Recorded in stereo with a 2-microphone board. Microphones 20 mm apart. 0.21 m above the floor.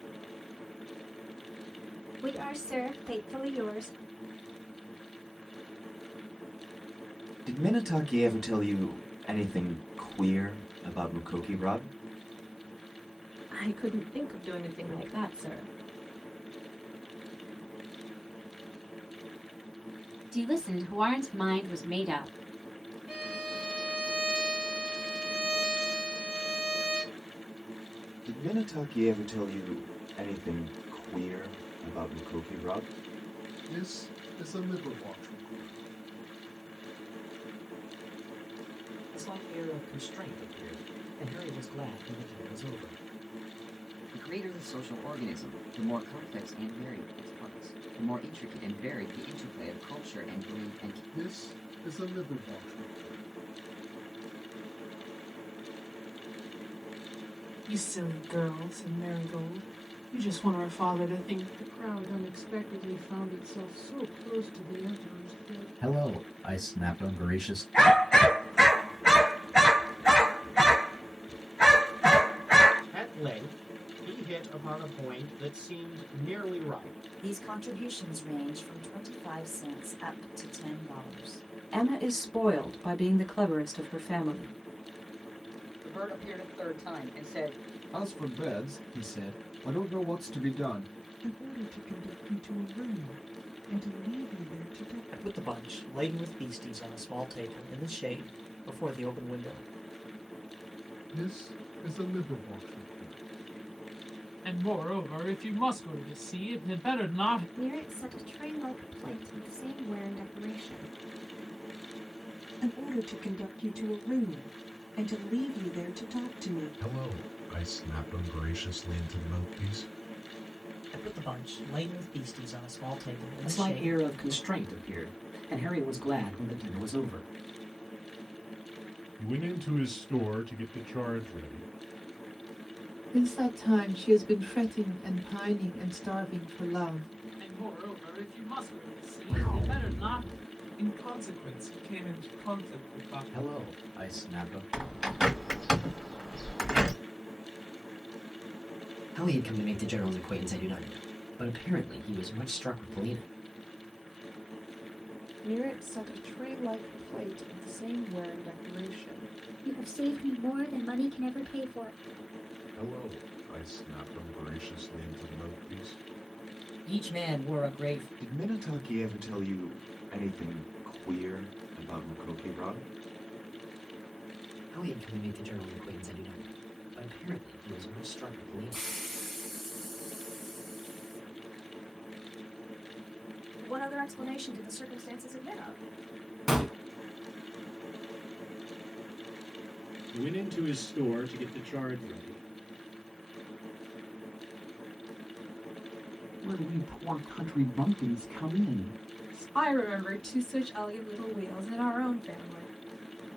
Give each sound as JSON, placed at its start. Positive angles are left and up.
{"t": 2.2, "sound": "a woman speaking", "side_deg": -20, "distance_m": 2.5}
{"t": 7.5, "sound": "a man speaking", "side_deg": -25, "distance_m": 1.1}
{"t": 13.5, "sound": "a woman speaking", "side_deg": -40, "distance_m": 1.6}
{"t": 20.3, "sound": "a woman speaking", "side_deg": -25, "distance_m": 1.1}
{"t": 23.1, "sound": "a violin", "side_deg": -25, "distance_m": 2.0}
{"t": 28.3, "sound": "a man speaking", "side_deg": -40, "distance_m": 1.2}
{"t": 33.7, "sound": "a man speaking", "side_deg": -10, "distance_m": 1.1}
{"t": 39.1, "sound": "a man speaking", "side_deg": -25, "distance_m": 1.4}
{"t": 44.1, "sound": "a man speaking", "side_deg": -35, "distance_m": 1.3}
{"t": 51.1, "sound": "a man speaking", "side_deg": 15, "distance_m": 1.8}
{"t": 57.7, "sound": "a woman speaking", "side_deg": 10, "distance_m": 1.7}
{"t": 61.6, "sound": "a woman speaking", "side_deg": -50, "distance_m": 1.6}
{"t": 65.8, "sound": "a man speaking", "side_deg": 5, "distance_m": 1.5}
{"t": 67.7, "sound": "a dog barking", "side_deg": 30, "distance_m": 1.5}
{"t": 72.9, "sound": "a man speaking", "side_deg": -50, "distance_m": 1.6}
{"t": 77.2, "sound": "a woman speaking", "side_deg": 0, "distance_m": 1.0}
{"t": 81.7, "sound": "a woman speaking", "side_deg": 10, "distance_m": 1.1}
{"t": 85.8, "sound": "a man speaking", "side_deg": -40, "distance_m": 1.3}
{"t": 87.9, "sound": "a man speaking", "side_deg": 20, "distance_m": 1.3}
{"t": 91.2, "sound": "a woman speaking", "side_deg": -40, "distance_m": 2.0}
{"t": 95.1, "sound": "a man speaking", "side_deg": -15, "distance_m": 1.2}
{"t": 101.1, "sound": "a man speaking", "side_deg": -20, "distance_m": 2.0}
{"t": 104.5, "sound": "a woman speaking", "side_deg": 20, "distance_m": 1.2}
{"t": 107.6, "sound": "a woman speaking", "side_deg": -20, "distance_m": 2.5}
{"t": 112.6, "sound": "a woman speaking", "side_deg": -35, "distance_m": 1.2}
{"t": 116.8, "sound": "a man speaking", "side_deg": -20, "distance_m": 2.0}
{"t": 120.9, "sound": "a man speaking", "side_deg": -5, "distance_m": 1.7}
{"t": 123.4, "sound": "a man speaking", "side_deg": -10, "distance_m": 1.5}
{"t": 129.2, "sound": "a man speaking", "side_deg": 20, "distance_m": 1.0}
{"t": 133.1, "sound": "a woman speaking", "side_deg": 0, "distance_m": 1.0}
{"t": 137.4, "sound": "a woman speaking", "side_deg": 0, "distance_m": 1.8}
{"t": 139.3, "sound": "an explosion", "side_deg": -20, "distance_m": 0.9}
{"t": 140.8, "sound": "a woman speaking", "side_deg": 10, "distance_m": 1.9}
{"t": 143.3, "sound": "a man speaking", "side_deg": -25, "distance_m": 1.0}
{"t": 144.7, "sound": "a bird", "side_deg": -20, "distance_m": 1.7}
{"t": 149.2, "sound": "a man speaking", "side_deg": 20, "distance_m": 1.3}
{"t": 155.4, "sound": "a woman speaking", "side_deg": -20, "distance_m": 0.9}
{"t": 159.7, "sound": "a woman speaking", "side_deg": -20, "distance_m": 1.9}
{"t": 162.8, "sound": "a man speaking", "side_deg": -25, "distance_m": 1.6}
{"t": 166.9, "sound": "a man speaking", "side_deg": 15, "distance_m": 2.0}
{"t": 168.2, "sound": "a man speaking", "side_deg": -40, "distance_m": 1.5}
{"t": 174.7, "sound": "a man speaking", "side_deg": 5, "distance_m": 1.8}
{"t": 178.7, "sound": "a hiss", "side_deg": 5, "distance_m": 1.1}
{"t": 183.6, "sound": "a woman speaking", "side_deg": 5, "distance_m": 1.6}
{"t": 186.5, "sound": "a gunshot", "side_deg": -15, "distance_m": 0.6}
{"t": 190.1, "sound": "a man speaking", "side_deg": 25, "distance_m": 1.7}
{"t": 196.4, "sound": "a woman speaking", "side_deg": -40, "distance_m": 1.8}
{"t": 199.6, "sound": "a woman speaking", "side_deg": 30, "distance_m": 1.2}